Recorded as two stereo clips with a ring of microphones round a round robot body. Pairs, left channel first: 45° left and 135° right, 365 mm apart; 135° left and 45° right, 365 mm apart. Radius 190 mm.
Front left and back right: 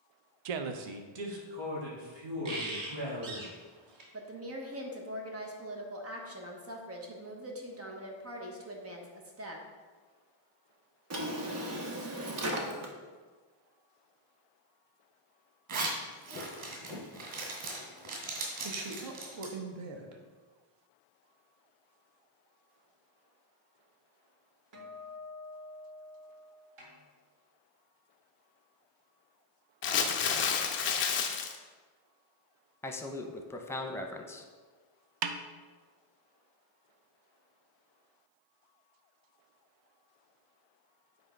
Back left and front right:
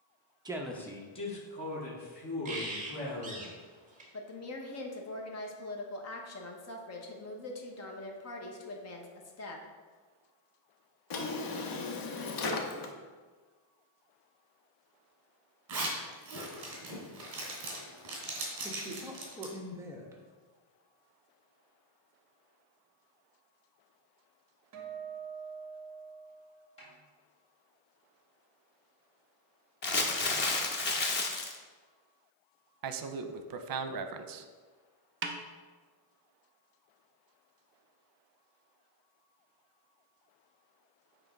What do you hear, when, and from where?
0.5 s a man speaking: 125° right, 0.6 m; by 3.5 s 165° right, 3 m
2.5 s a bird: 115° right, 1.5 m
4.1 s a woman speaking: straight behind, 1.3 m
11.1 s a drawer: 175° left, 0.9 m
15.7 s a zipper: 90° right, 2 m
18.6 s a woman speaking: 130° right, 1.2 m
24.7 s a guitar: 95° right, 1.1 m
26.8 s a snare drum: 150° right, 3 m
29.8 s crumpling: 85° left, 0.6 m
32.8 s a man speaking: 35° right, 0.7 m
35.2 s a snare drum: 105° right, 0.5 m